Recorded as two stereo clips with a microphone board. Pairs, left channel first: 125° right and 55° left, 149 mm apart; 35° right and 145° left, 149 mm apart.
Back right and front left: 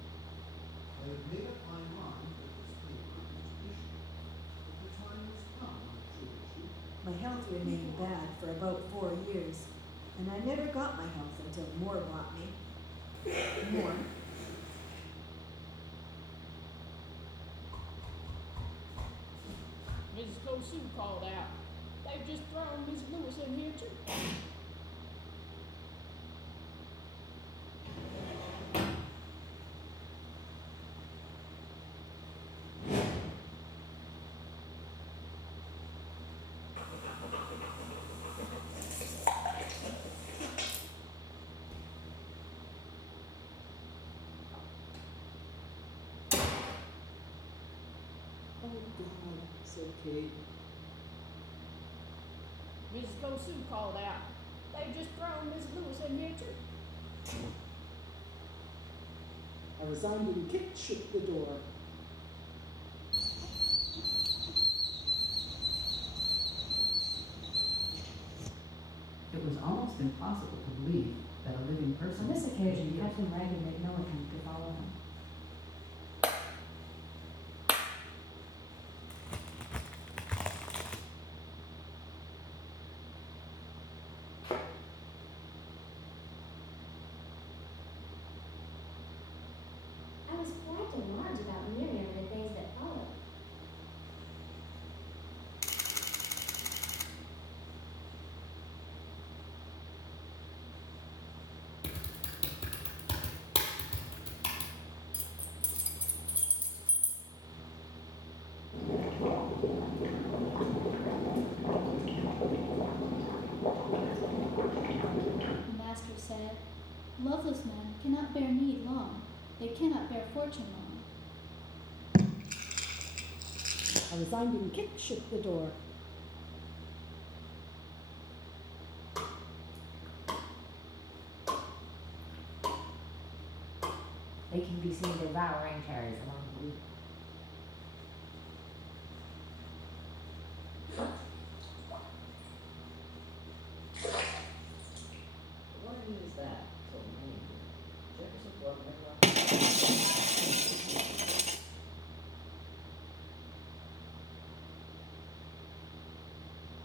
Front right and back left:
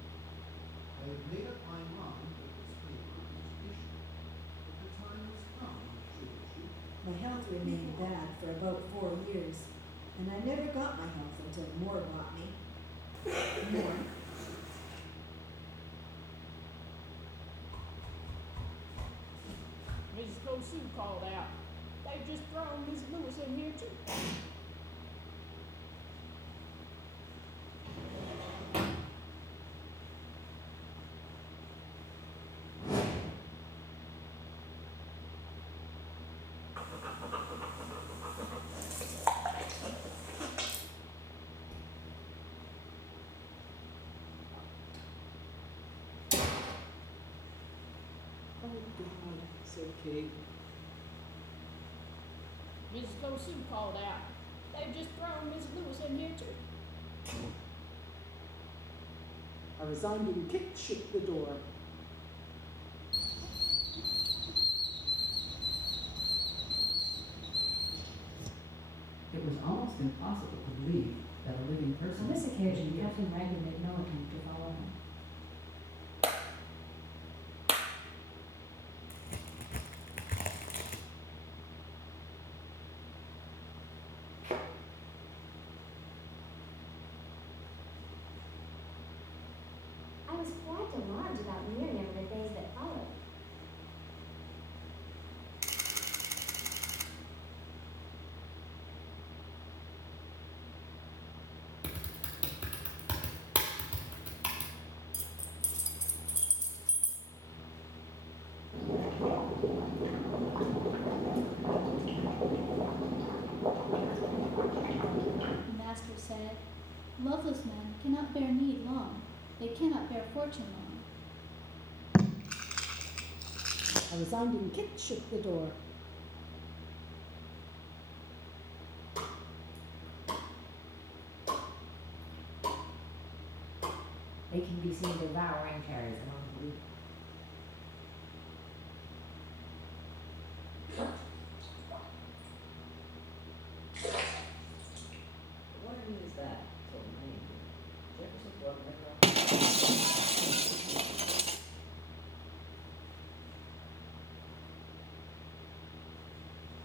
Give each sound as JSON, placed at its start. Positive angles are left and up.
{"t": 0.9, "sound": "a man speaking", "azimuth_deg": -165, "distance_m": 4.0}
{"t": 7.0, "sound": "a woman speaking", "azimuth_deg": 120, "distance_m": 3.0}
{"t": 13.2, "sound": "a cough", "azimuth_deg": -125, "distance_m": 3.5}
{"t": 17.7, "sound": "a whoosh", "azimuth_deg": -5, "distance_m": 4.0}
{"t": 20.1, "sound": "a woman speaking", "azimuth_deg": -150, "distance_m": 1.3}
{"t": 24.1, "sound": "an explosion", "azimuth_deg": 0, "distance_m": 1.3}
{"t": 27.9, "sound": "a drawer", "azimuth_deg": -170, "distance_m": 2.5}
{"t": 32.8, "sound": "a whoosh", "azimuth_deg": -95, "distance_m": 4.5}
{"t": 36.8, "sound": "breathing", "azimuth_deg": -145, "distance_m": 1.9}
{"t": 41.7, "sound": "a door slam", "azimuth_deg": 130, "distance_m": 2.5}
{"t": 48.6, "sound": "a woman speaking", "azimuth_deg": -110, "distance_m": 1.8}
{"t": 52.9, "sound": "a woman speaking", "azimuth_deg": -5, "distance_m": 1.6}
{"t": 57.2, "sound": "a gunshot", "azimuth_deg": 85, "distance_m": 1.6}
{"t": 59.8, "sound": "a woman speaking", "azimuth_deg": 40, "distance_m": 3.0}
{"t": 63.1, "sound": "a squeak", "azimuth_deg": 150, "distance_m": 0.6}
{"t": 69.3, "sound": "a man speaking", "azimuth_deg": -35, "distance_m": 6.0}
{"t": 72.2, "sound": "a woman speaking", "azimuth_deg": 170, "distance_m": 6.0}
{"t": 76.2, "sound": "a clap", "azimuth_deg": 130, "distance_m": 1.3}
{"t": 79.1, "sound": "a crack", "azimuth_deg": -40, "distance_m": 0.8}
{"t": 84.4, "sound": "a thud", "azimuth_deg": 180, "distance_m": 2.5}
{"t": 90.3, "sound": "a woman speaking", "azimuth_deg": -140, "distance_m": 4.0}
{"t": 95.6, "sound": "a camera shutter", "azimuth_deg": -170, "distance_m": 0.5}
{"t": 101.8, "sound": "typing on a keyboard", "azimuth_deg": -140, "distance_m": 2.0}
{"t": 105.1, "sound": "keys jangling", "azimuth_deg": -25, "distance_m": 1.4}
{"t": 108.7, "sound": "boiling", "azimuth_deg": -160, "distance_m": 3.0}
{"t": 115.7, "sound": "a woman speaking", "azimuth_deg": -170, "distance_m": 2.0}
{"t": 122.2, "sound": "tape being pulled", "azimuth_deg": 45, "distance_m": 0.9}
{"t": 124.1, "sound": "a woman speaking", "azimuth_deg": 170, "distance_m": 1.2}
{"t": 129.2, "sound": "a pop", "azimuth_deg": -35, "distance_m": 3.5}
{"t": 134.5, "sound": "a woman speaking", "azimuth_deg": -40, "distance_m": 6.0}
{"t": 140.9, "sound": "a splash", "azimuth_deg": 180, "distance_m": 4.5}
{"t": 145.7, "sound": "a man speaking", "azimuth_deg": 10, "distance_m": 4.0}
{"t": 149.2, "sound": "breaking glass", "azimuth_deg": 95, "distance_m": 0.6}